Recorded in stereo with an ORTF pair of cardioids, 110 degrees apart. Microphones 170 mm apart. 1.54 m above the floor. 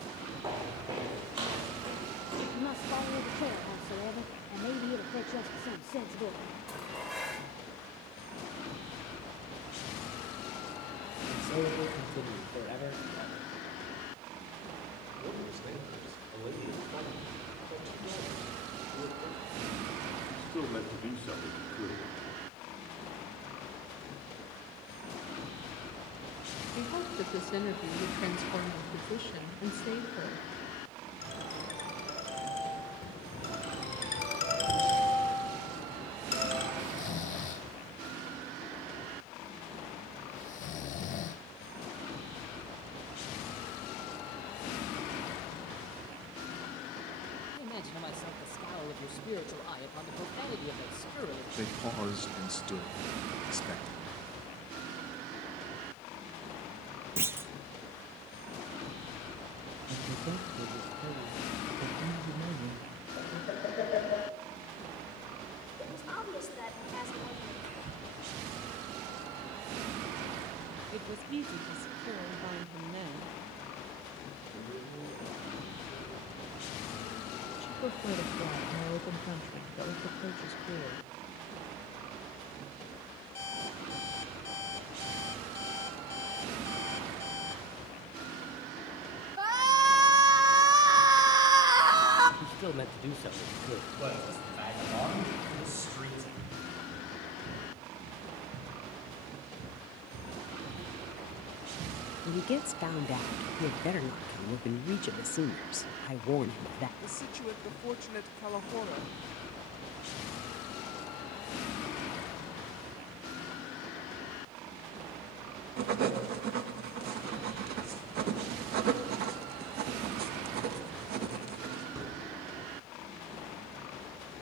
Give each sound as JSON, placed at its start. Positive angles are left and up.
{"t": 0.4, "sound": "footsteps", "azimuth_deg": -20, "distance_m": 8.0}
{"t": 2.5, "sound": "a woman speaking", "azimuth_deg": 65, "distance_m": 0.9}
{"t": 6.7, "sound": "dishes clattering", "azimuth_deg": 0, "distance_m": 5.0}
{"t": 11.3, "sound": "a man speaking", "azimuth_deg": 50, "distance_m": 1.5}
{"t": 15.2, "sound": "a man speaking", "azimuth_deg": -40, "distance_m": 5.5}
{"t": 20.3, "sound": "a man speaking", "azimuth_deg": 10, "distance_m": 4.0}
{"t": 26.8, "sound": "a woman speaking", "azimuth_deg": 60, "distance_m": 1.8}
{"t": 31.2, "sound": "a ringtone", "azimuth_deg": 45, "distance_m": 8.5}
{"t": 36.8, "sound": "snoring", "azimuth_deg": 50, "distance_m": 0.5}
{"t": 47.5, "sound": "a man speaking", "azimuth_deg": 25, "distance_m": 1.6}
{"t": 51.6, "sound": "a man speaking", "azimuth_deg": 5, "distance_m": 1.6}
{"t": 57.2, "sound": "a clunk", "azimuth_deg": -15, "distance_m": 0.7}
{"t": 59.9, "sound": "a man speaking", "azimuth_deg": -45, "distance_m": 1.5}
{"t": 63.2, "sound": "laughter", "azimuth_deg": 60, "distance_m": 2.0}
{"t": 65.8, "sound": "a woman speaking", "azimuth_deg": 5, "distance_m": 6.0}
{"t": 67.6, "sound": "whispering", "azimuth_deg": -45, "distance_m": 1.1}
{"t": 70.9, "sound": "a woman speaking", "azimuth_deg": -40, "distance_m": 0.6}
{"t": 74.5, "sound": "a man speaking", "azimuth_deg": 10, "distance_m": 9.5}
{"t": 77.6, "sound": "a woman speaking", "azimuth_deg": 40, "distance_m": 1.2}
{"t": 83.3, "sound": "an alarm clock", "azimuth_deg": 15, "distance_m": 2.5}
{"t": 89.4, "sound": "a shout", "azimuth_deg": -25, "distance_m": 1.6}
{"t": 92.4, "sound": "a man speaking", "azimuth_deg": 40, "distance_m": 1.0}
{"t": 93.9, "sound": "a man speaking", "azimuth_deg": -15, "distance_m": 9.0}
{"t": 96.4, "sound": "footsteps", "azimuth_deg": -65, "distance_m": 6.0}
{"t": 102.2, "sound": "a woman speaking", "azimuth_deg": 55, "distance_m": 0.5}
{"t": 107.0, "sound": "a woman speaking", "azimuth_deg": 55, "distance_m": 0.6}
{"t": 115.8, "sound": "writing", "azimuth_deg": -70, "distance_m": 2.0}
{"t": 122.0, "sound": "a thud", "azimuth_deg": -20, "distance_m": 8.0}